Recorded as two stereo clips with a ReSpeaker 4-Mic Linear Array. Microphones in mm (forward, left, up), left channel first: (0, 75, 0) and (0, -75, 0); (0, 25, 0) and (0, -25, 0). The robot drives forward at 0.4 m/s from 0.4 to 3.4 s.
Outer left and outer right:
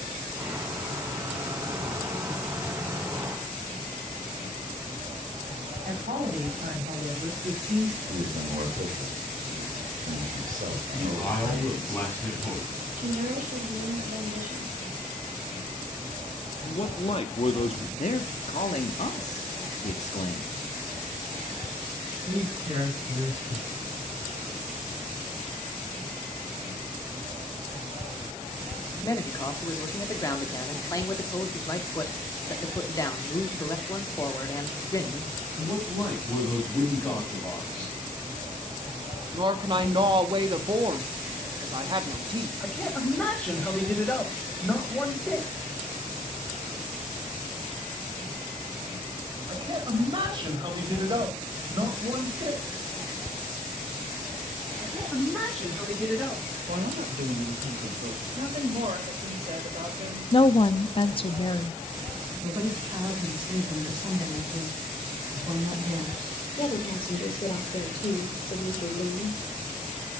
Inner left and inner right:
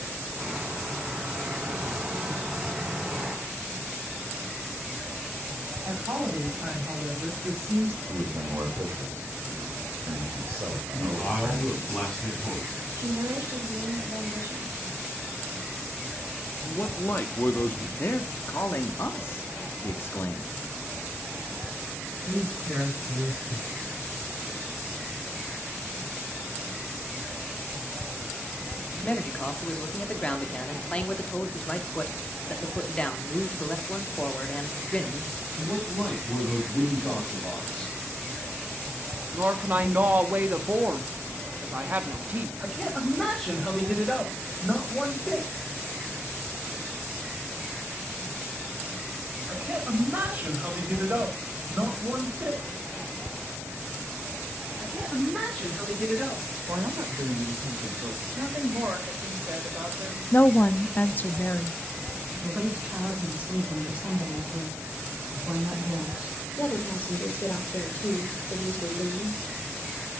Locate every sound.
5.8 s a woman speaking: 60° right (ahead or behind), 5 m
8.1 s a man speaking: 60° right (ahead or behind), 3 m
11.0 s a man speaking: 15° left (ahead or behind), 5 m
13.0 s a woman speaking: 65° right (ahead or behind), 4 m
16.6 s a man speaking: 40° left (ahead or behind), 1.5 m
18.0 s a man speaking: 50° left (ahead or behind), 1.1 m
22.3 s a man speaking: 35° right (ahead or behind), 8 m
29.0 s a man speaking: 20° left (ahead or behind), 1.5 m
35.5 s a man speaking: 15° left (ahead or behind), 5 m
39.3 s a woman speaking: 35° right (ahead or behind), 1.3 m
42.6 s a man speaking: 5° left (ahead or behind), 3 m
49.5 s a man speaking: 35° right (ahead or behind), 3.5 m
54.8 s a man speaking: centre (ahead or behind), 7 m
56.7 s a woman speaking: 75° right (ahead or behind), 2 m
58.3 s a woman speaking: 45° right (ahead or behind), 3.5 m
60.3 s a woman speaking: 35° left (ahead or behind), 0.6 m
62.4 s a woman speaking: 30° right (ahead or behind), 7.5 m
66.6 s a woman speaking: 35° left (ahead or behind), 2.5 m